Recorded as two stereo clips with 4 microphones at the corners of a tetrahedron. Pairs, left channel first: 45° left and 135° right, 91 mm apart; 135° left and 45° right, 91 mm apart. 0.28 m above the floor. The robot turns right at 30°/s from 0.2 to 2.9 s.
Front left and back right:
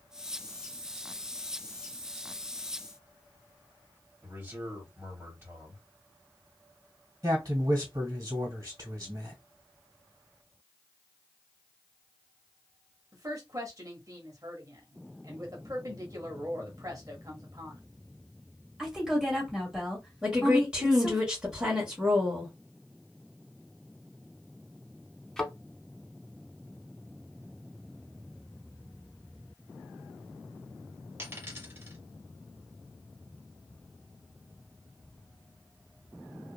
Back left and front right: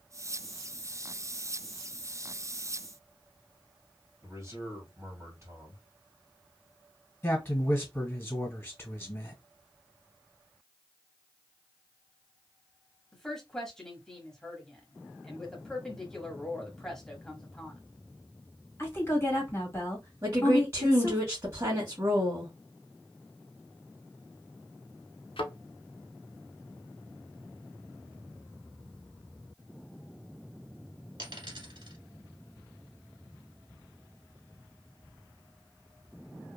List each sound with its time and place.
4.2 s a man speaking: 80° right, 2 m
7.2 s a man speaking: 175° right, 1.6 m
13.1 s a woman speaking: 145° right, 1.1 m
18.8 s a woman speaking: 150° left, 1.6 m
20.2 s a woman speaking: 65° right, 1.6 m
25.4 s a thud: 130° left, 0.7 m
31.2 s a dropped coin: 70° right, 1.6 m